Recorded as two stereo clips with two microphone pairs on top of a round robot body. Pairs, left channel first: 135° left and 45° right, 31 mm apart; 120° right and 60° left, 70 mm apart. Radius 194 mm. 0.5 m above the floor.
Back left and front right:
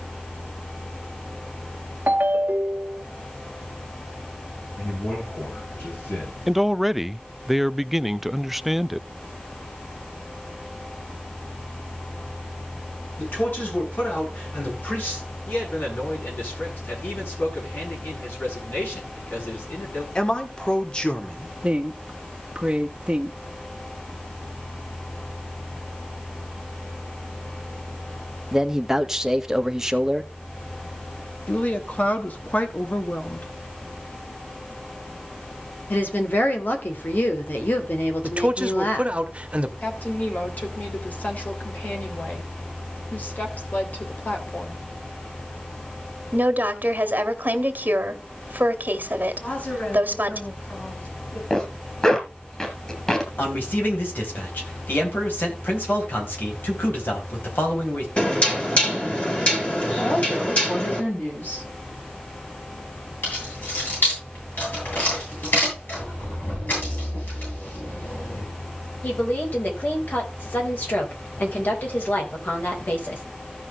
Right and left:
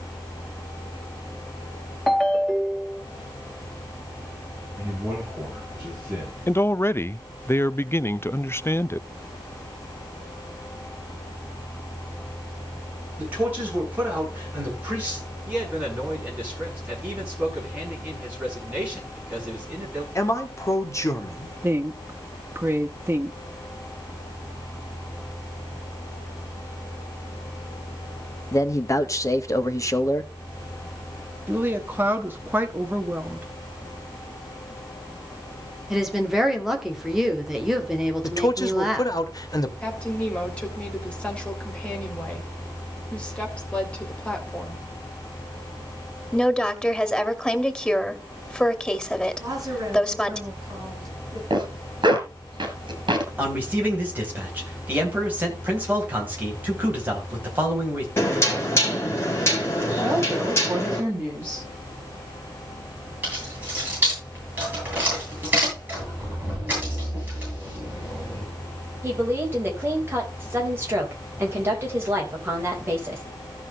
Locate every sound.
2.1 s a ringtone: 30° right, 1.3 m
4.8 s a man speaking: 115° left, 9 m
6.5 s a man speaking: 120° right, 0.7 m
13.2 s a man speaking: 125° left, 9 m
15.5 s a man speaking: 125° left, 7 m
20.1 s a man speaking: 165° right, 2 m
21.6 s a woman speaking: 10° left, 1.1 m
28.5 s a man speaking: 115° right, 1.6 m
31.5 s a woman speaking: 110° left, 1.6 m
35.9 s a woman speaking: 140° left, 2.5 m
38.2 s a man speaking: 95° right, 1.7 m
39.8 s a woman speaking: 165° left, 3.5 m
46.3 s a woman speaking: 40° right, 2 m
49.4 s a woman speaking: 95° left, 7.5 m
51.5 s a zipper: 65° left, 2 m
53.4 s a man speaking: 125° left, 4 m
58.2 s knocking: 175° right, 4 m
60.0 s a woman speaking: 125° left, 5 m
63.2 s keys jangling: 120° left, 10 m
69.0 s a woman speaking: 115° left, 4 m